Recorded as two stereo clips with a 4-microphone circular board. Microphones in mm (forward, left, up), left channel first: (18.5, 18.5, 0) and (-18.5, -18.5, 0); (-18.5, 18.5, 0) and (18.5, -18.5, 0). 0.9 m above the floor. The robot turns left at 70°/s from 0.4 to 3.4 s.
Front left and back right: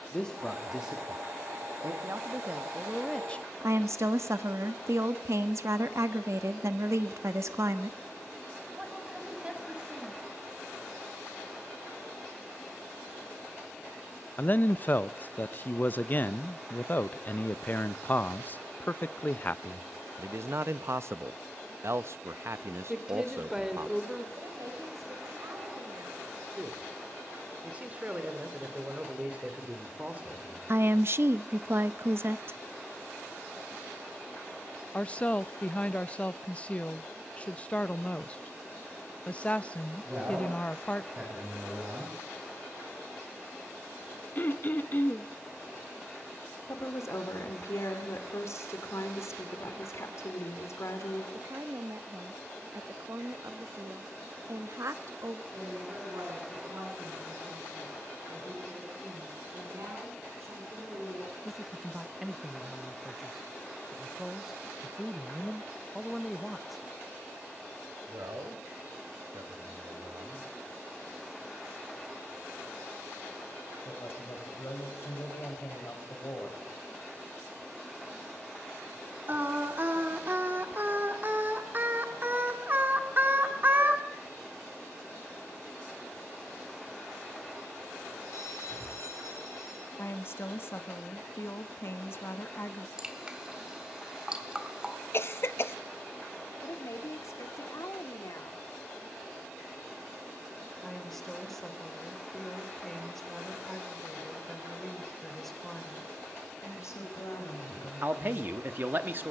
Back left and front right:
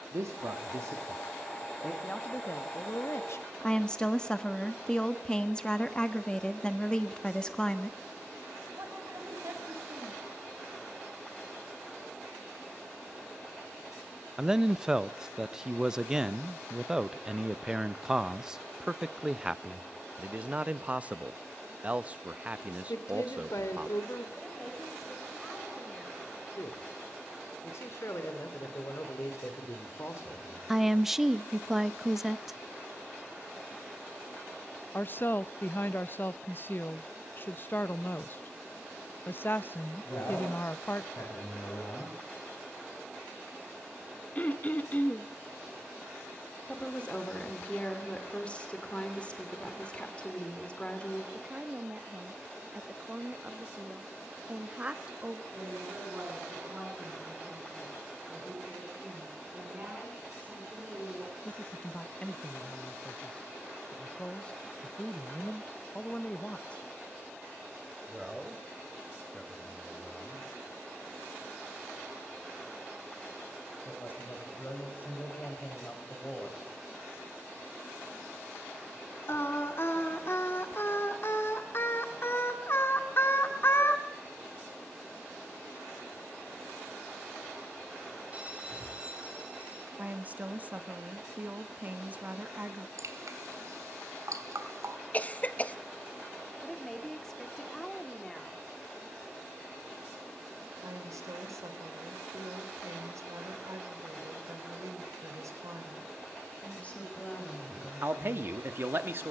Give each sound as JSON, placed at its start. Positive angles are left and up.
{"t": 0.1, "sound": "a man speaking", "azimuth_deg": -30, "distance_m": 1.9}
{"t": 2.0, "sound": "a woman speaking", "azimuth_deg": -160, "distance_m": 1.2}
{"t": 3.6, "sound": "a woman speaking", "azimuth_deg": -155, "distance_m": 1.3}
{"t": 8.8, "sound": "a woman speaking", "azimuth_deg": -65, "distance_m": 6.0}
{"t": 14.4, "sound": "a man speaking", "azimuth_deg": 25, "distance_m": 0.5}
{"t": 20.2, "sound": "a man speaking", "azimuth_deg": -105, "distance_m": 0.5}
{"t": 22.9, "sound": "a woman speaking", "azimuth_deg": 145, "distance_m": 2.5}
{"t": 24.4, "sound": "a woman speaking", "azimuth_deg": -140, "distance_m": 5.0}
{"t": 26.6, "sound": "a man speaking", "azimuth_deg": 165, "distance_m": 3.0}
{"t": 30.7, "sound": "a woman speaking", "azimuth_deg": -130, "distance_m": 0.7}
{"t": 34.9, "sound": "a woman speaking", "azimuth_deg": 105, "distance_m": 0.5}
{"t": 40.0, "sound": "a man speaking", "azimuth_deg": 160, "distance_m": 6.5}
{"t": 44.4, "sound": "throat clearing", "azimuth_deg": 85, "distance_m": 1.1}
{"t": 46.7, "sound": "a woman speaking", "azimuth_deg": 70, "distance_m": 3.0}
{"t": 51.3, "sound": "a woman speaking", "azimuth_deg": -115, "distance_m": 1.1}
{"t": 55.5, "sound": "a woman speaking", "azimuth_deg": -105, "distance_m": 10.0}
{"t": 61.5, "sound": "a man speaking", "azimuth_deg": 135, "distance_m": 0.9}
{"t": 68.1, "sound": "a man speaking", "azimuth_deg": -135, "distance_m": 4.0}
{"t": 73.8, "sound": "a man speaking", "azimuth_deg": 80, "distance_m": 6.0}
{"t": 79.3, "sound": "singing", "azimuth_deg": 175, "distance_m": 1.9}
{"t": 88.3, "sound": "a bell", "azimuth_deg": 20, "distance_m": 3.5}
{"t": 90.0, "sound": "a woman speaking", "azimuth_deg": 10, "distance_m": 1.2}
{"t": 93.0, "sound": "dripping", "azimuth_deg": -60, "distance_m": 2.0}
{"t": 95.1, "sound": "a cough", "azimuth_deg": 75, "distance_m": 0.8}
{"t": 96.6, "sound": "a woman speaking", "azimuth_deg": 55, "distance_m": 2.0}
{"t": 100.8, "sound": "a woman speaking", "azimuth_deg": -40, "distance_m": 3.0}
{"t": 106.6, "sound": "a woman speaking", "azimuth_deg": 70, "distance_m": 5.0}
{"t": 108.0, "sound": "a man speaking", "azimuth_deg": -90, "distance_m": 1.3}